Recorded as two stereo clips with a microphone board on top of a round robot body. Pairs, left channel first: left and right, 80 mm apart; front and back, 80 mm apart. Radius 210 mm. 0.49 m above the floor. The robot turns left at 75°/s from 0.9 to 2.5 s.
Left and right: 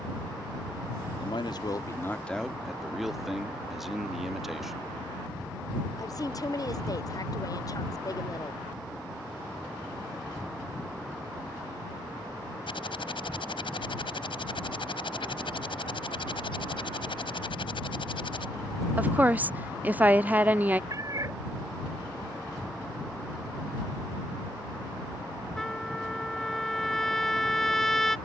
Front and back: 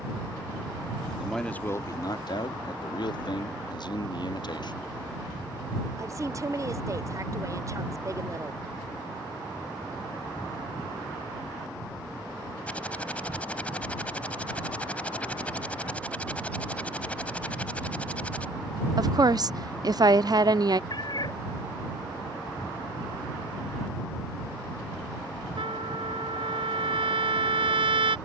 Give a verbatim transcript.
You might as well be knocked out at the real thing as in the imitation. I've seen too many estates hacked away in chunks, big and little. Of course, if I had had any idea.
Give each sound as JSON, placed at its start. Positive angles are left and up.
{"t": 1.2, "sound": "a man speaking", "azimuth_deg": 95}
{"t": 6.0, "sound": "a woman speaking", "azimuth_deg": 130}
{"t": 12.7, "sound": "typing on a keyboard", "azimuth_deg": 75}
{"t": 19.0, "sound": "a woman speaking", "azimuth_deg": -155}
{"t": 20.9, "sound": "a cat meowing", "azimuth_deg": -40}
{"t": 25.6, "sound": "a trumpet", "azimuth_deg": 175}